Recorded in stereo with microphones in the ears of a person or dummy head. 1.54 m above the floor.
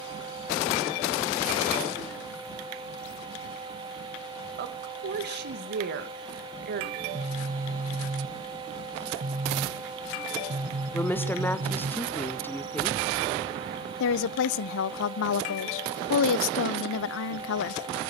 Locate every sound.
4.6 s a woman speaking: 60° right (ahead or behind), 2 m
6.9 s a phone buzzing: 45° right (ahead or behind), 1.9 m
10.9 s a woman speaking: 10° left (ahead or behind), 0.8 m
14.0 s a woman speaking: 70° left (ahead or behind), 0.7 m